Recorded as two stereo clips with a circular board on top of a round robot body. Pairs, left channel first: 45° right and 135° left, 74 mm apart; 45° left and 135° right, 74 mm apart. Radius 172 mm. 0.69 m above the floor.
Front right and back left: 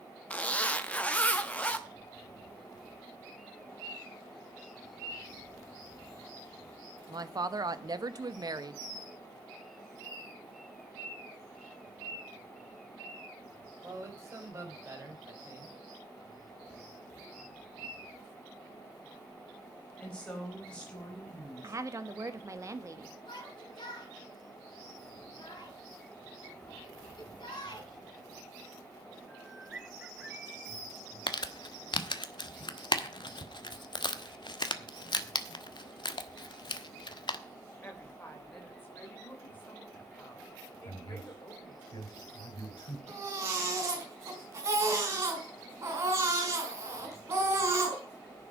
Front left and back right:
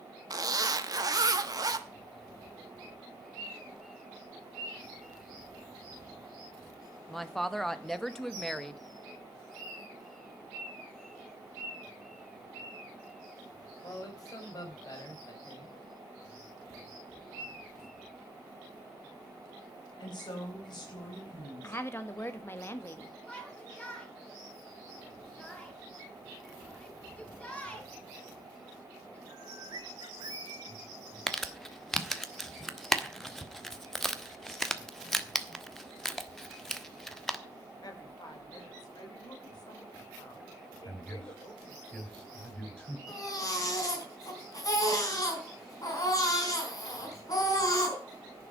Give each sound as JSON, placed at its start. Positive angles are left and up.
{"t": 0.3, "sound": "a zipper", "azimuth_deg": -115, "distance_m": 1.7}
{"t": 7.1, "sound": "a woman speaking", "azimuth_deg": 130, "distance_m": 1.3}
{"t": 13.8, "sound": "a man speaking", "azimuth_deg": 85, "distance_m": 4.5}
{"t": 20.0, "sound": "a woman speaking", "azimuth_deg": 30, "distance_m": 4.0}
{"t": 21.6, "sound": "a woman speaking", "azimuth_deg": 100, "distance_m": 1.6}
{"t": 23.2, "sound": "a shout", "azimuth_deg": -35, "distance_m": 6.0}
{"t": 29.3, "sound": "a bird", "azimuth_deg": -150, "distance_m": 2.5}
{"t": 31.3, "sound": "crumpling", "azimuth_deg": -40, "distance_m": 1.4}
{"t": 37.8, "sound": "a woman speaking", "azimuth_deg": 20, "distance_m": 3.5}
{"t": 40.9, "sound": "a man speaking", "azimuth_deg": -30, "distance_m": 7.5}
{"t": 43.1, "sound": "a baby crying", "azimuth_deg": 85, "distance_m": 5.0}